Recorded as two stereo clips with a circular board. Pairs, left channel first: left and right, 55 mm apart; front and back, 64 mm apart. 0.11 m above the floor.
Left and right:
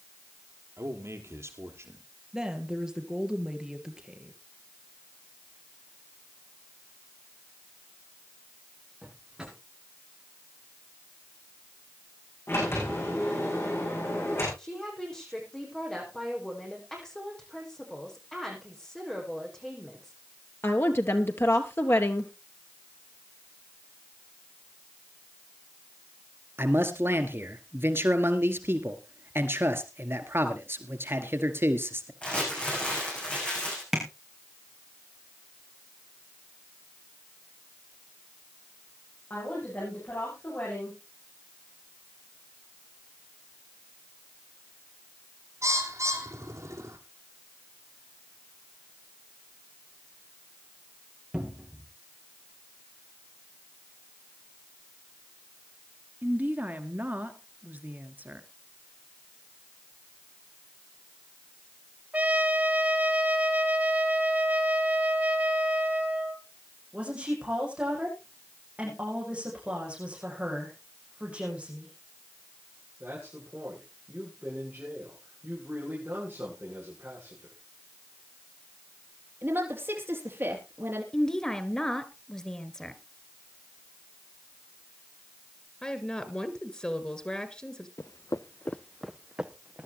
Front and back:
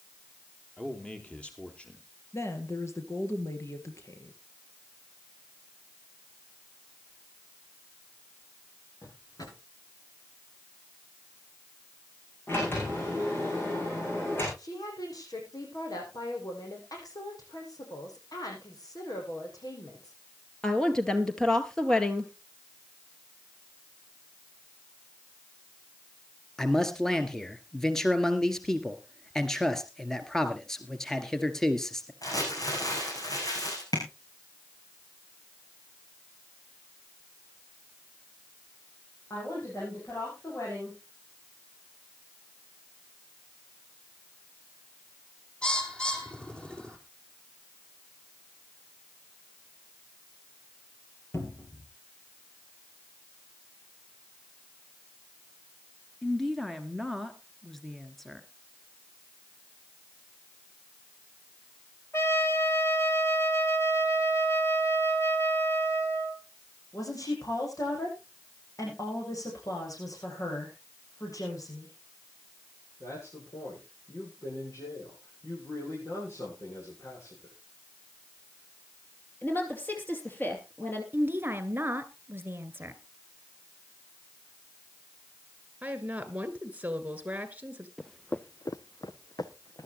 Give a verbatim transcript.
I will make his fortune. Then there is the Golden Lady of the Cave. She had been strictly brought up by a woman of excellent principles and considerable attainments. I wanted them to put off the wedding. I must land here, venture among these people, and trust in that providence which had hitherto sustained. I wanted them to put off the wedding. Indeed, I am not, was the answer. Wasn't she Paul's daughter? And all this applause was for her, for Josie. That's the point. You've been in jail. You've really done something as a pacifist. In the month of Sixtus the Fifth, when an indeed I am not, was the answer. I have not wanted syllables where actions have...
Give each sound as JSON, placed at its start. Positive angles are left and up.
{"t": 0.8, "sound": "a man speaking", "azimuth_deg": -70, "distance_m": 2.5}
{"t": 2.3, "sound": "a woman speaking", "azimuth_deg": -15, "distance_m": 2.5}
{"t": 9.0, "sound": "a drawer", "azimuth_deg": -10, "distance_m": 8.0}
{"t": 12.5, "sound": "a sliding door", "azimuth_deg": 55, "distance_m": 9.5}
{"t": 14.6, "sound": "a woman speaking", "azimuth_deg": 10, "distance_m": 6.0}
{"t": 20.6, "sound": "a woman speaking", "azimuth_deg": 75, "distance_m": 1.7}
{"t": 26.6, "sound": "a man speaking", "azimuth_deg": -80, "distance_m": 1.5}
{"t": 32.2, "sound": "crumpling", "azimuth_deg": 20, "distance_m": 8.5}
{"t": 33.9, "sound": "tapping", "azimuth_deg": 0, "distance_m": 5.0}
{"t": 39.3, "sound": "a woman speaking", "azimuth_deg": 45, "distance_m": 9.5}
{"t": 45.6, "sound": "a bird", "azimuth_deg": -75, "distance_m": 2.5}
{"t": 51.3, "sound": "a cupboard door", "azimuth_deg": -25, "distance_m": 2.5}
{"t": 56.2, "sound": "a woman speaking", "azimuth_deg": -85, "distance_m": 1.5}
{"t": 62.1, "sound": "a trumpet", "azimuth_deg": -35, "distance_m": 1.9}
{"t": 66.9, "sound": "a woman speaking", "azimuth_deg": -20, "distance_m": 7.0}
{"t": 73.0, "sound": "a man speaking", "azimuth_deg": -20, "distance_m": 7.5}
{"t": 79.4, "sound": "a woman speaking", "azimuth_deg": -55, "distance_m": 2.5}
{"t": 81.1, "sound": "a woman speaking", "azimuth_deg": 155, "distance_m": 1.3}
{"t": 85.8, "sound": "a woman speaking", "azimuth_deg": 145, "distance_m": 1.6}
{"t": 88.0, "sound": "footsteps", "azimuth_deg": 95, "distance_m": 1.0}